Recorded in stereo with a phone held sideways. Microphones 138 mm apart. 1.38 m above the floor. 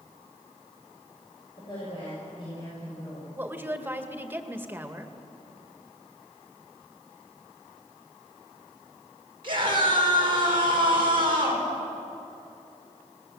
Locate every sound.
1.6 s a woman speaking: 35° left (ahead or behind), 7 m
3.4 s a woman speaking: 15° right (ahead or behind), 2.0 m
9.4 s a scream: 40° right (ahead or behind), 6 m